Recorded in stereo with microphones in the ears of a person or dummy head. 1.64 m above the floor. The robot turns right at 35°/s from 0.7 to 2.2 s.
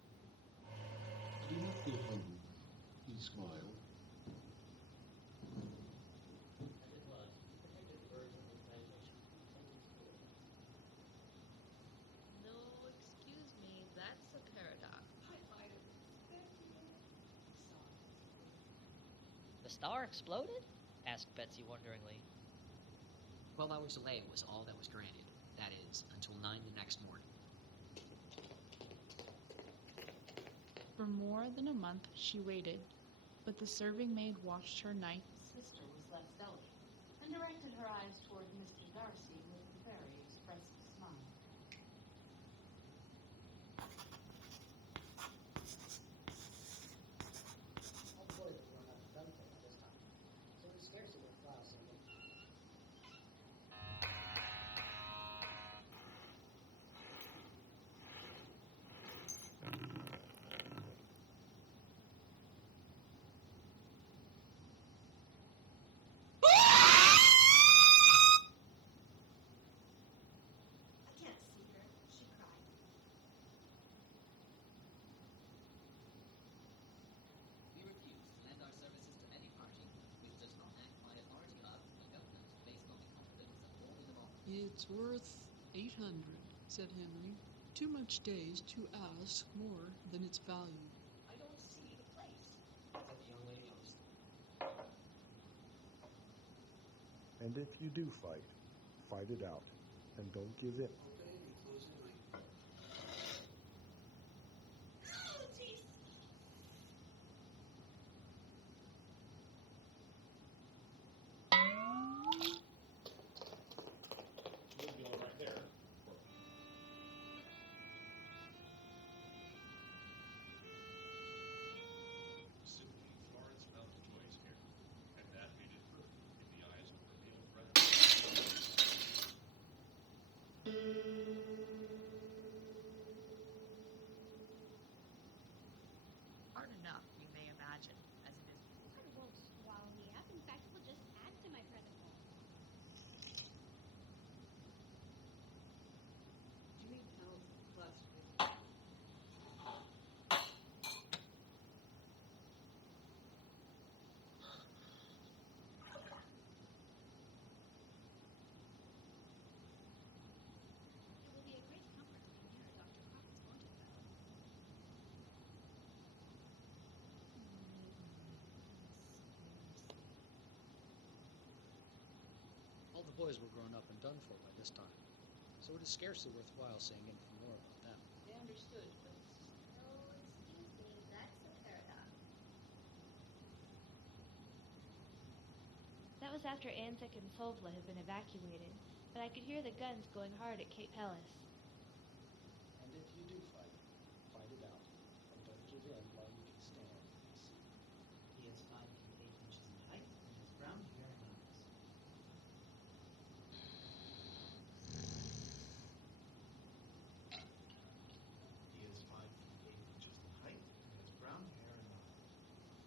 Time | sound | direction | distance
1.4 | a man speaking | 50° right (ahead or behind) | 3 m
4.3 | a dropped coin | 25° left (ahead or behind) | 5 m
6.8 | a man speaking | 35° left (ahead or behind) | 7.5 m
12.3 | a woman speaking | 60° left (ahead or behind) | 1.3 m
15.2 | a woman speaking | 35° left (ahead or behind) | 9 m
19.6 | a man speaking | centre (ahead or behind) | 0.7 m
23.6 | a man speaking | 85° right | 1.3 m
28.0 | running footsteps | 40° left (ahead or behind) | 2.5 m
31.0 | a woman speaking | 70° right (ahead or behind) | 0.7 m
35.3 | a woman speaking | 20° left (ahead or behind) | 9.5 m
41.7 | a finger snap | 40° right (ahead or behind) | 3 m
43.8 | writing | 60° right (ahead or behind) | 1.0 m
48.2 | a man speaking | 20° right (ahead or behind) | 6.5 m
52.1 | a squeak | 5° right (ahead or behind) | 0.5 m
53.7 | a clap | 15° right (ahead or behind) | 2.5 m
55.9 | a sliding door | 15° left (ahead or behind) | 3 m
59.6 | dripping | 10° right (ahead or behind) | 0.5 m
66.4 | a scream | 85° right | 0.7 m
71.1 | a woman speaking | 55° left (ahead or behind) | 3.5 m
77.7 | a man speaking | 55° left (ahead or behind) | 3 m
84.5 | a woman speaking | 85° right | 0.6 m
91.3 | a man speaking | 10° left (ahead or behind) | 7.5 m
92.9 | a clink | 10° right (ahead or behind) | 3 m
97.4 | a man speaking | 15° right (ahead or behind) | 0.7 m
101.0 | keys jangling | 75° right (ahead or behind) | 2.5 m
102.3 | a drawer | 55° left (ahead or behind) | 2.5 m
104.9 | a shout | 45° right (ahead or behind) | 6 m
111.5 | a bell | 30° right (ahead or behind) | 0.5 m
113.0 | running footsteps | 25° right (ahead or behind) | 4.5 m
114.8 | a man speaking | 40° right (ahead or behind) | 2.5 m
116.3 | a violin | 35° right (ahead or behind) | 4.5 m
122.5 | a man speaking | 70° right (ahead or behind) | 4.5 m
127.8 | breaking glass | 50° right (ahead or behind) | 1.7 m
130.7 | a piano | 60° right (ahead or behind) | 2.5 m
136.6 | a woman speaking | 65° right (ahead or behind) | 1.1 m
138.8 | a woman speaking | 45° right (ahead or behind) | 1.0 m
142.8 | scissors | 15° right (ahead or behind) | 2.5 m
146.8 | a woman speaking | 50° left (ahead or behind) | 3.5 m
148.4 | dishes clattering | 25° left (ahead or behind) | 0.9 m
151.1 | a microwave | 35° left (ahead or behind) | 0.6 m
154.4 | breathing | 15° right (ahead or behind) | 10 m
155.8 | a splash | 15° left (ahead or behind) | 4.5 m
161.2 | a woman speaking | 70° left (ahead or behind) | 2.5 m
167.3 | whispering | 70° right (ahead or behind) | 0.6 m
169.9 | a splash | 35° right (ahead or behind) | 1.1 m
172.9 | a man speaking | 75° left (ahead or behind) | 0.7 m
178.2 | a woman speaking | 5° left (ahead or behind) | 6 m
179.6 | a woman speaking | 50° left (ahead or behind) | 4.5 m
186.2 | a woman speaking | centre (ahead or behind) | 1.0 m
192.8 | a man speaking | centre (ahead or behind) | 4.5 m
198.3 | a man speaking | 35° right (ahead or behind) | 8 m
203.5 | snoring | 45° left (ahead or behind) | 0.6 m
207.3 | a chime | centre (ahead or behind) | 9 m
208.7 | a man speaking | 40° left (ahead or behind) | 6 m